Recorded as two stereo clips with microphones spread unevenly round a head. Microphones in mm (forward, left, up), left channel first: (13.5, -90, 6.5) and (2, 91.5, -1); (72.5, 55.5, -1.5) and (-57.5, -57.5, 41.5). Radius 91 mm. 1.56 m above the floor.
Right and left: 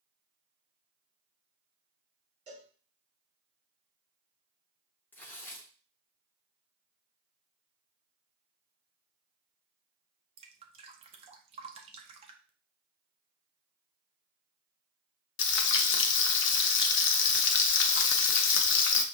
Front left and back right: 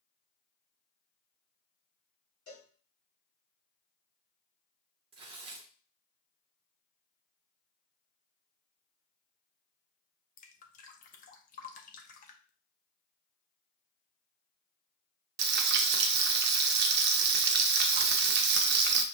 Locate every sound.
2.5 s a cowbell: 45° left, 3 m
5.1 s tearing paper: 160° right, 0.8 m
10.4 s dripping: 70° left, 0.6 m
15.4 s frying: 115° right, 0.6 m